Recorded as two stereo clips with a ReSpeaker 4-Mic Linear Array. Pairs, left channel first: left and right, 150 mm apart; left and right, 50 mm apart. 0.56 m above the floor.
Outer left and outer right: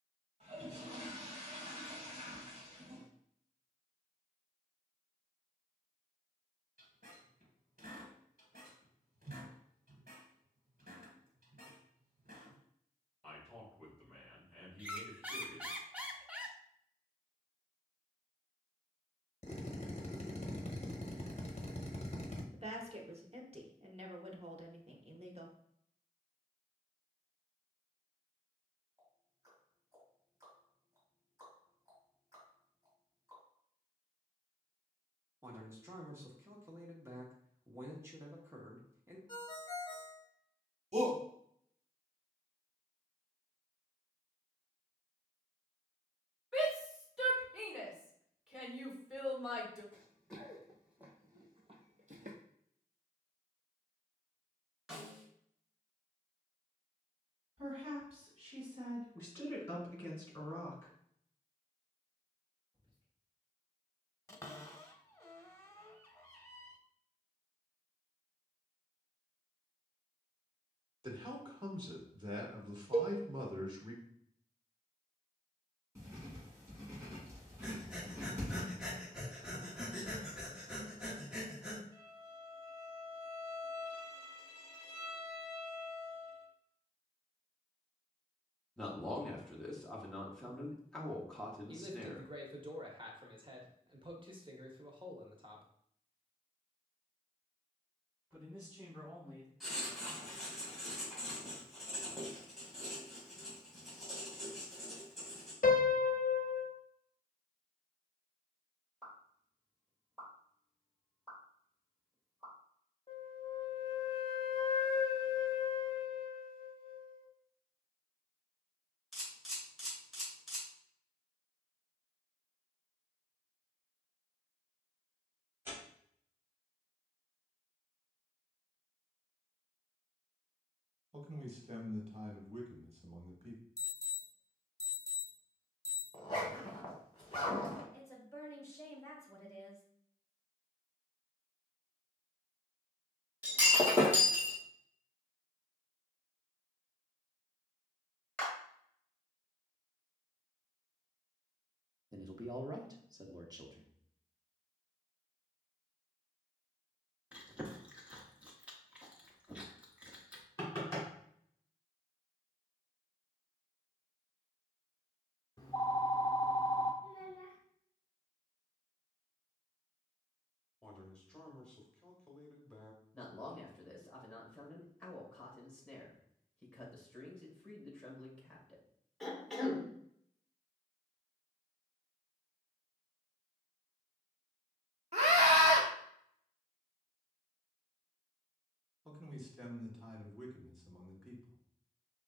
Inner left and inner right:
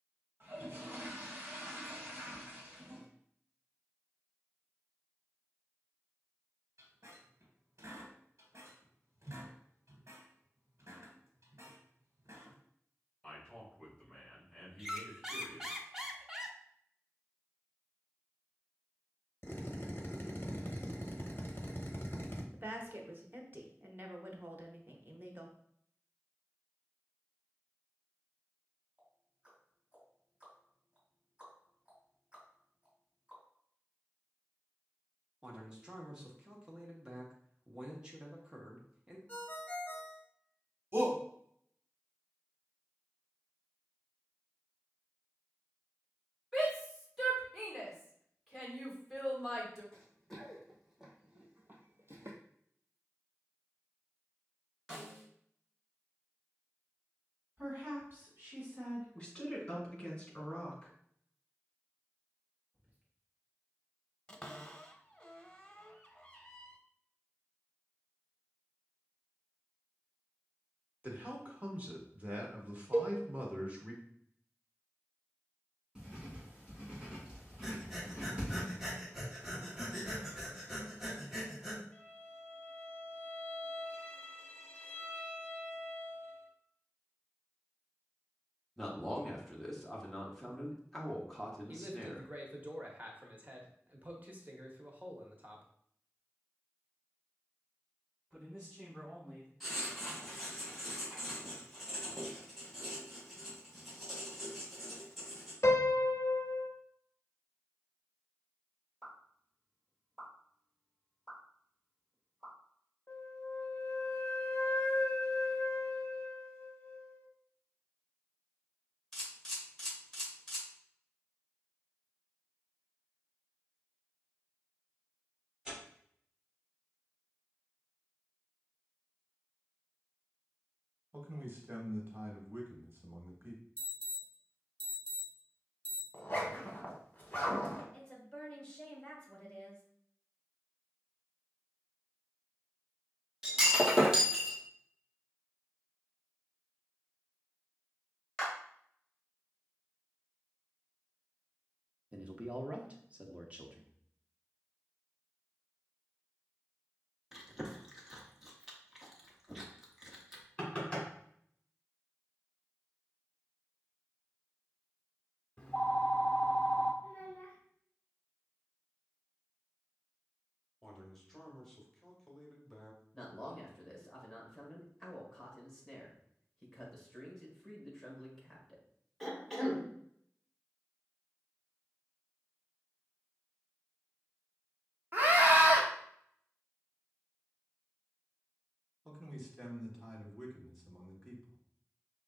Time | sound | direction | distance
0.4 | a toilet flushing | 45° right (ahead or behind) | 1.7 m
6.8 | a squeak | 75° right (ahead or behind) | 1.5 m
13.2 | a man speaking | 5° left (ahead or behind) | 2.5 m
14.8 | a squeak | 10° right (ahead or behind) | 0.7 m
19.4 | a drill | 45° left (ahead or behind) | 0.8 m
22.5 | a woman speaking | 45° right (ahead or behind) | 0.9 m
29.0 | ticking | 20° right (ahead or behind) | 2.5 m
35.4 | a man speaking | 20° right (ahead or behind) | 1.1 m
39.3 | a ringtone | 30° left (ahead or behind) | 1.0 m
40.9 | a shout | 50° right (ahead or behind) | 1.4 m
46.5 | a shout | 5° right (ahead or behind) | 1.9 m
49.9 | running footsteps | 10° left (ahead or behind) | 1.9 m
54.9 | a snare drum | 5° right (ahead or behind) | 2.5 m
57.6 | a woman speaking | 45° right (ahead or behind) | 1.9 m
59.1 | a woman speaking | 20° left (ahead or behind) | 2 m
62.7 | whispering | 30° right (ahead or behind) | 1.5 m
64.3 | a cupboard door | 20° left (ahead or behind) | 0.7 m
71.0 | a man speaking | 30° right (ahead or behind) | 1.2 m
72.9 | a cowbell | 40° right (ahead or behind) | 0.9 m
76.0 | writing | 20° right (ahead or behind) | 2.5 m
77.6 | breathing | 5° right (ahead or behind) | 1.4 m
81.9 | a violin | 35° left (ahead or behind) | 1.0 m
88.8 | a man speaking | 5° left (ahead or behind) | 1.2 m
91.7 | a man speaking | 35° right (ahead or behind) | 1.0 m
98.3 | a man speaking | 10° right (ahead or behind) | 2.5 m
99.6 | writing | centre (ahead or behind) | 2.0 m
105.6 | a piano | 65° left (ahead or behind) | 0.5 m
109.0 | a pop | 5° right (ahead or behind) | 2.5 m
113.1 | a flute | 40° left (ahead or behind) | 0.8 m
119.1 | a camera shutter | centre (ahead or behind) | 2.5 m
125.7 | tearing paper | 15° right (ahead or behind) | 2.5 m
131.1 | a man speaking | 45° right (ahead or behind) | 1.1 m
133.8 | an alarm | 20° left (ahead or behind) | 1.5 m
136.1 | a zipper | 30° left (ahead or behind) | 1.2 m
137.9 | a woman speaking | 20° left (ahead or behind) | 1.5 m
143.4 | breaking glass | 10° right (ahead or behind) | 1.6 m
148.4 | a clap | 10° left (ahead or behind) | 2 m
152.1 | a man speaking | 25° right (ahead or behind) | 0.7 m
157.3 | chewing | 10° right (ahead or behind) | 1.0 m
160.6 | knocking | 20° left (ahead or behind) | 2 m
165.6 | a phone ringing | 25° left (ahead or behind) | 0.7 m
167.0 | a child speaking | 35° left (ahead or behind) | 0.8 m
170.8 | a man speaking | 5° left (ahead or behind) | 1.2 m
173.1 | a man speaking | 10° left (ahead or behind) | 1.8 m
179.2 | a cough | centre (ahead or behind) | 1.4 m
185.1 | a scream | 45° right (ahead or behind) | 1.3 m
189.1 | a man speaking | centre (ahead or behind) | 1.4 m